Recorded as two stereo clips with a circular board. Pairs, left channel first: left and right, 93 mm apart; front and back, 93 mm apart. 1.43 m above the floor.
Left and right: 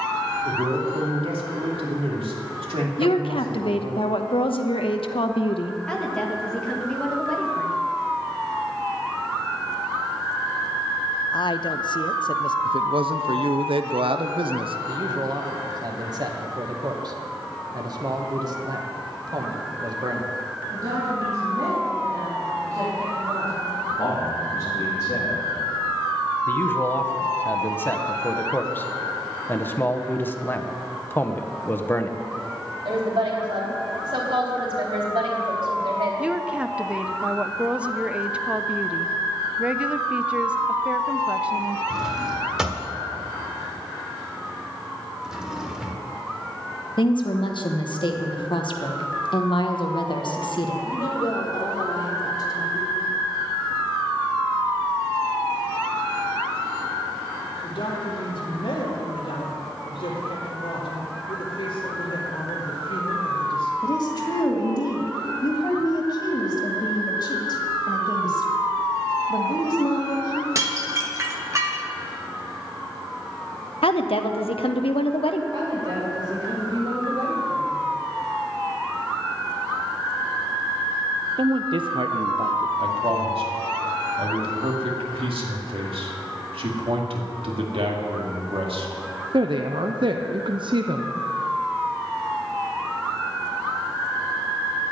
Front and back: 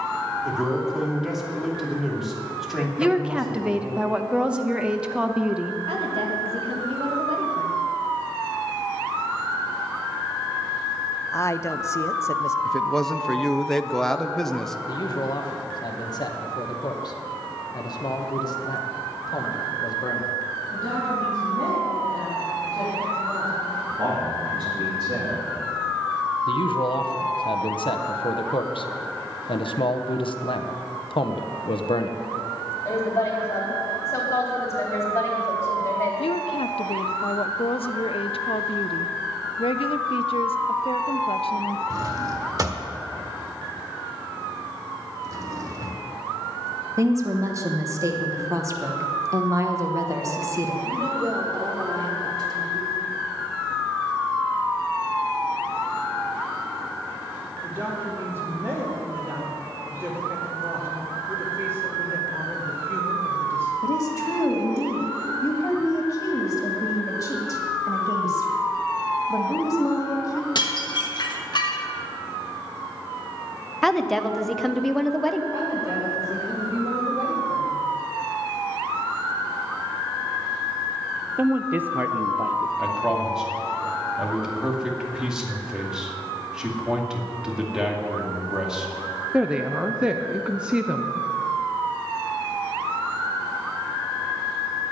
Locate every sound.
0.5 s a man speaking: 95° right, 2.5 m
3.0 s a woman speaking: 100° left, 1.0 m
5.9 s a woman speaking: 175° left, 2.5 m
11.3 s a woman speaking: 60° left, 0.5 m
12.7 s a man speaking: 85° right, 0.6 m
14.9 s a man speaking: 45° right, 1.5 m
20.7 s a woman speaking: 135° right, 3.5 m
23.9 s a man speaking: 145° left, 3 m
26.5 s a man speaking: 25° left, 0.9 m
32.9 s a woman speaking: 60° right, 3.5 m
36.2 s a woman speaking: 10° right, 0.6 m
41.9 s a drawer: 170° right, 1.3 m
47.0 s a woman speaking: 125° left, 1.3 m
50.8 s a woman speaking: 135° left, 3.5 m
57.6 s a woman speaking: 115° left, 2.5 m
63.8 s a woman speaking: 55° left, 1.9 m
70.5 s dishes clattering: 35° right, 1.2 m
73.8 s a woman speaking: 85° left, 0.9 m
75.5 s a woman speaking: 125° right, 5 m
81.4 s a man speaking: 110° right, 0.8 m
82.8 s a man speaking: 100° right, 2.5 m
89.3 s a woman speaking: 105° right, 0.7 m